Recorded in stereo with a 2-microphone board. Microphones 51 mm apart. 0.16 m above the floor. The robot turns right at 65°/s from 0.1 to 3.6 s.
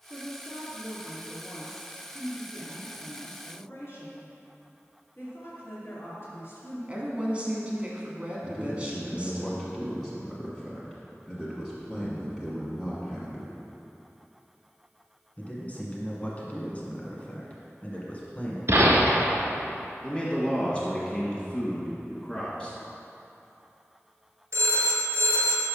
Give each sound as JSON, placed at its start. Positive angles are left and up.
{"t": 0.1, "sound": "a woman speaking", "azimuth_deg": -115, "distance_m": 2.5}
{"t": 6.9, "sound": "a woman speaking", "side_deg": -20, "distance_m": 1.2}
{"t": 8.4, "sound": "a man speaking", "side_deg": 0, "distance_m": 1.3}
{"t": 15.4, "sound": "a man speaking", "side_deg": 30, "distance_m": 1.5}
{"t": 18.7, "sound": "a gunshot", "side_deg": -55, "distance_m": 1.2}
{"t": 20.0, "sound": "a man speaking", "side_deg": 20, "distance_m": 1.7}
{"t": 24.5, "sound": "a phone ringing", "side_deg": -65, "distance_m": 1.5}